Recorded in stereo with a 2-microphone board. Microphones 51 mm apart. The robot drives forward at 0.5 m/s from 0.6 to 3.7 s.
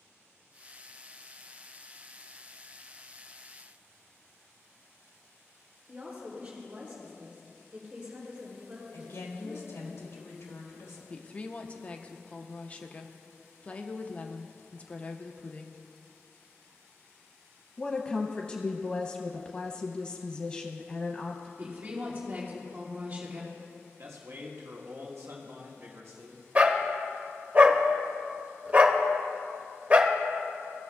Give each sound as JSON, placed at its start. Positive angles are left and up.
{"t": 5.9, "sound": "a woman speaking", "side_deg": -30, "distance_m": 3.0}
{"t": 8.9, "sound": "a woman speaking", "side_deg": 70, "distance_m": 1.7}
{"t": 11.1, "sound": "a woman speaking", "side_deg": 25, "distance_m": 0.5}
{"t": 17.8, "sound": "a woman speaking", "side_deg": 25, "distance_m": 0.6}
{"t": 21.6, "sound": "a woman speaking", "side_deg": -45, "distance_m": 2.5}
{"t": 24.0, "sound": "a man speaking", "side_deg": -70, "distance_m": 1.3}
{"t": 26.6, "sound": "a dog barking", "side_deg": -30, "distance_m": 0.6}